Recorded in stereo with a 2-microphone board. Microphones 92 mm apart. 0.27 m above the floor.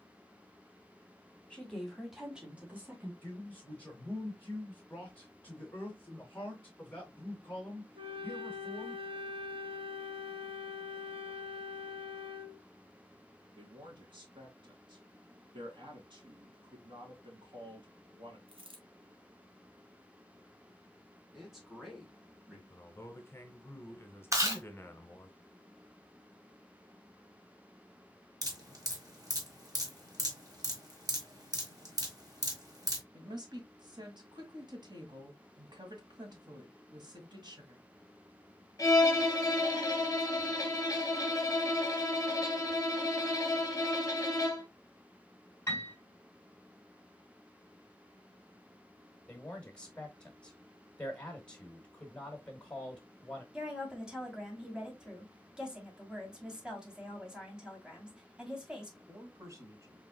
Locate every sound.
1.5 s a woman speaking: 10° left (ahead or behind), 1.9 m; by 3.1 s 25° right (ahead or behind), 2.5 m
3.2 s a man speaking: 10° left (ahead or behind), 2.5 m
8.0 s a flute: 80° right, 0.6 m
13.6 s a man speaking: 65° right (ahead or behind), 2.5 m
18.5 s a dropped coin: 75° right (ahead or behind), 1.3 m
21.3 s a man speaking: 5° right (ahead or behind), 2.5 m
22.7 s a man speaking: 25° left (ahead or behind), 1.1 m
24.3 s chewing: 35° right (ahead or behind), 1.3 m
28.4 s dripping: 45° right (ahead or behind), 1.6 m
33.1 s a woman speaking: 55° right (ahead or behind), 1.6 m
38.8 s a violin: 35° left (ahead or behind), 1.9 m
45.7 s a piano: 30° left (ahead or behind), 3 m
49.3 s a man speaking: 10° left (ahead or behind), 1.3 m
53.5 s a woman speaking: 10° right (ahead or behind), 2.0 m
59.1 s a man speaking: 35° right (ahead or behind), 1.6 m